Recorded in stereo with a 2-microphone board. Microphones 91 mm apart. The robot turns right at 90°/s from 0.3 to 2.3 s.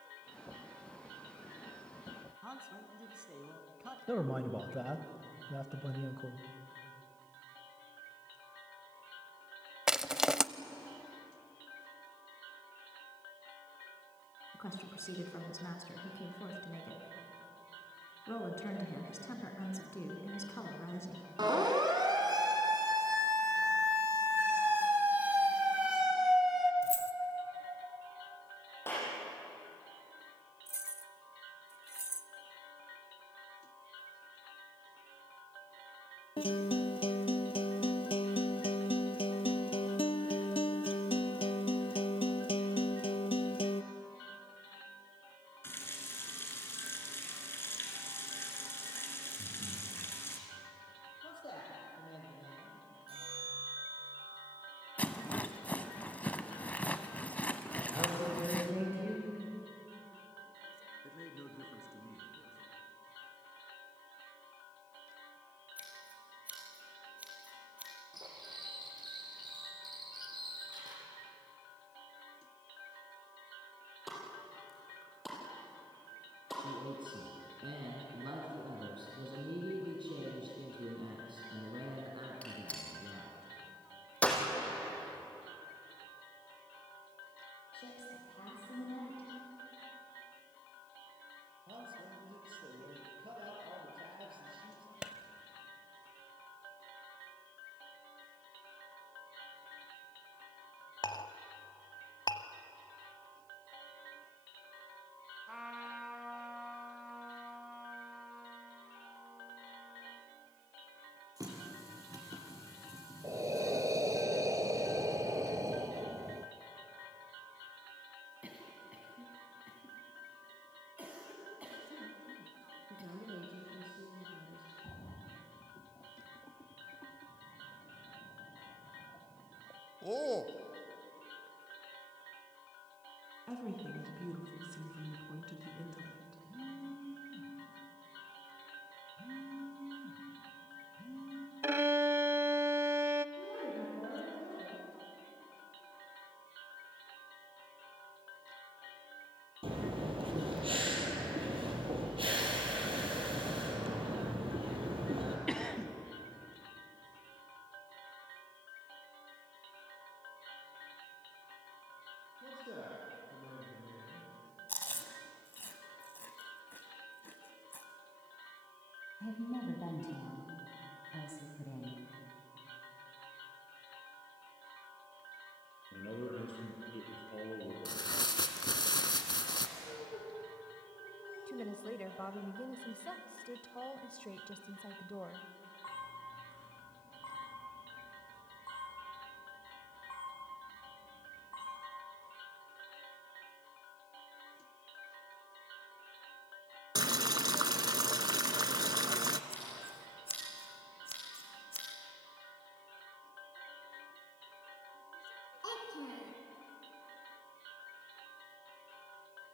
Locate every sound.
2.4 s a man speaking: 10° right (ahead or behind), 2 m
4.1 s a man speaking: 5° right (ahead or behind), 1.0 m
9.9 s crushing: 5° right (ahead or behind), 0.6 m
14.5 s a woman speaking: 30° left (ahead or behind), 3 m
21.4 s a siren: 50° right (ahead or behind), 4 m; by 26.7 s centre (ahead or behind), 2.5 m
26.8 s keys jangling: 30° left (ahead or behind), 0.6 m
28.9 s a clap: 25° left (ahead or behind), 9 m
30.7 s keys jangling: 30° left (ahead or behind), 0.8 m
36.4 s a guitar: 80° left, 0.9 m
45.6 s a running tap: 25° left (ahead or behind), 2.5 m
49.4 s breathing: 80° right, 3.5 m
51.2 s a man speaking: 65° left (ahead or behind), 9 m
53.1 s a bell: 80° right, 9 m
55.0 s a rattle: 15° left (ahead or behind), 1.1 m
57.8 s a man speaking: 20° right (ahead or behind), 6 m
61.0 s a man speaking: 30° left (ahead or behind), 3 m
65.8 s scissors: 15° right (ahead or behind), 4 m
68.1 s cutlery clinking: 50° right (ahead or behind), 6 m
74.1 s a pop: centre (ahead or behind), 6.5 m
76.5 s a man speaking: 60° right (ahead or behind), 3 m
82.4 s a gunshot: 15° left (ahead or behind), 5 m
87.7 s a woman speaking: 85° left, 8.5 m
91.7 s a man speaking: 60° right (ahead or behind), 5.5 m
95.0 s a clap: 10° right (ahead or behind), 0.9 m
101.0 s a clink: 50° left (ahead or behind), 1.0 m
105.5 s a trumpet: 5° right (ahead or behind), 2.5 m
111.4 s a running tap: 40° right (ahead or behind), 5 m
113.2 s breathing: 35° right (ahead or behind), 0.8 m
118.4 s a cough: 15° right (ahead or behind), 2.5 m
122.9 s a woman speaking: 65° right (ahead or behind), 3 m
124.8 s a splash: 40° left (ahead or behind), 0.9 m
130.0 s a man speaking: centre (ahead or behind), 1.0 m
133.5 s a woman speaking: 5° right (ahead or behind), 3.5 m
136.5 s a phone buzzing: 10° left (ahead or behind), 4.5 m
141.6 s a violin: 25° right (ahead or behind), 0.6 m
143.3 s a woman speaking: 45° left (ahead or behind), 8 m
149.6 s breathing: 70° right (ahead or behind), 3.5 m
155.5 s a cough: 5° left (ahead or behind), 1.7 m
162.4 s a man speaking: 45° right (ahead or behind), 4.5 m
164.7 s chewing: 20° left (ahead or behind), 1.5 m
169.2 s a woman speaking: 30° left (ahead or behind), 2 m
175.9 s a man speaking: 80° left, 5 m
177.8 s tearing paper: 55° left (ahead or behind), 1.3 m
179.8 s laughter: 70° left (ahead or behind), 6 m
181.5 s a woman speaking: 15° left (ahead or behind), 1.0 m
185.8 s a camera shutter: 50° left (ahead or behind), 8.5 m
196.9 s boiling: 50° right (ahead or behind), 0.7 m
199.5 s scissors: 90° left, 4 m
205.6 s a child speaking: 45° left (ahead or behind), 3 m